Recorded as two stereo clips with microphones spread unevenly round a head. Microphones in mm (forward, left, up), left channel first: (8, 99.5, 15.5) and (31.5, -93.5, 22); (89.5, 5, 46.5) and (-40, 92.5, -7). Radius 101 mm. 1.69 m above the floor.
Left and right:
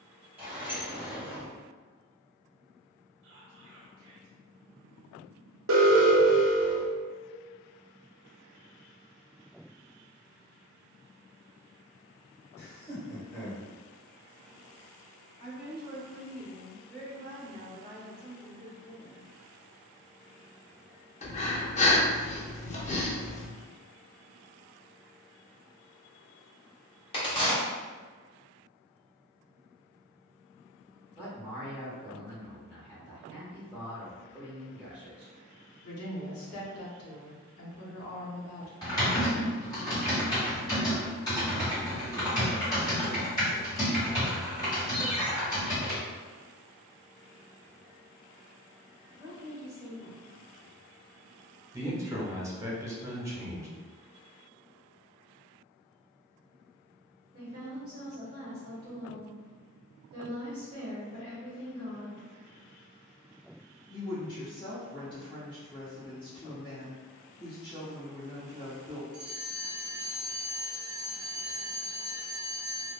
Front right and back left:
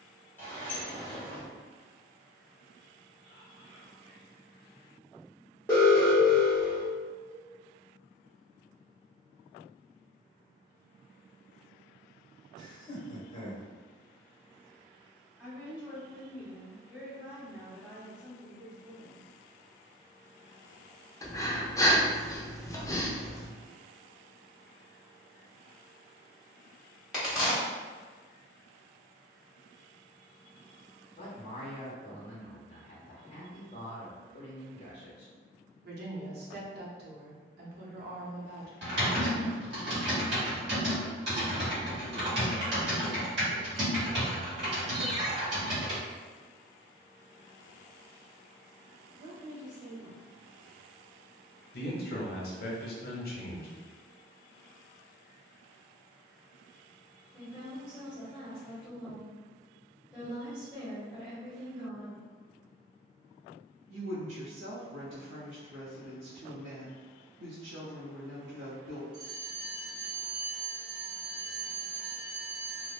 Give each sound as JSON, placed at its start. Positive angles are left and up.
{"t": 0.4, "sound": "a sliding door", "azimuth_deg": -15, "distance_m": 0.8}
{"t": 3.2, "sound": "whispering", "azimuth_deg": -85, "distance_m": 0.6}
{"t": 5.7, "sound": "an alarm", "azimuth_deg": -115, "distance_m": 0.7}
{"t": 7.3, "sound": "a cowbell", "azimuth_deg": -120, "distance_m": 1.9}
{"t": 12.6, "sound": "laughter", "azimuth_deg": 20, "distance_m": 1.2}
{"t": 15.4, "sound": "a woman speaking", "azimuth_deg": 55, "distance_m": 1.4}
{"t": 21.2, "sound": "breathing", "azimuth_deg": 40, "distance_m": 0.6}
{"t": 27.1, "sound": "a crack", "azimuth_deg": 40, "distance_m": 1.3}
{"t": 31.2, "sound": "a man speaking", "azimuth_deg": 20, "distance_m": 0.9}
{"t": 35.8, "sound": "a woman speaking", "azimuth_deg": 120, "distance_m": 0.8}
{"t": 38.8, "sound": "typing on a keyboard", "azimuth_deg": 165, "distance_m": 1.4}
{"t": 44.9, "sound": "a ringtone", "azimuth_deg": -155, "distance_m": 1.3}
{"t": 49.1, "sound": "a woman speaking", "azimuth_deg": -160, "distance_m": 1.1}
{"t": 51.7, "sound": "a man speaking", "azimuth_deg": -10, "distance_m": 0.8}
{"t": 57.3, "sound": "a woman speaking", "azimuth_deg": -115, "distance_m": 0.9}
{"t": 63.9, "sound": "a woman speaking", "azimuth_deg": 170, "distance_m": 0.7}
{"t": 69.1, "sound": "a bell", "azimuth_deg": -140, "distance_m": 1.0}